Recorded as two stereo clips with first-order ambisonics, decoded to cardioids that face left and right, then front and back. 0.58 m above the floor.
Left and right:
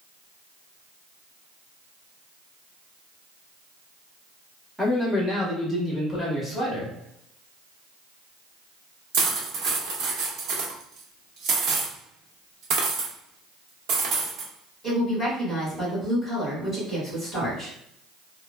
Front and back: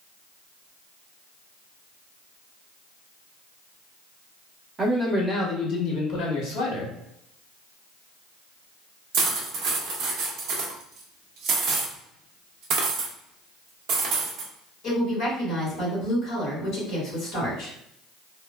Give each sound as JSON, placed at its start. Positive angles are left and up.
{"t": 4.8, "sound": "a man speaking", "azimuth_deg": -165, "distance_m": 0.6}
{"t": 9.1, "sound": "cutlery clinking", "azimuth_deg": -135, "distance_m": 0.6}
{"t": 14.8, "sound": "a woman speaking", "azimuth_deg": -30, "distance_m": 1.5}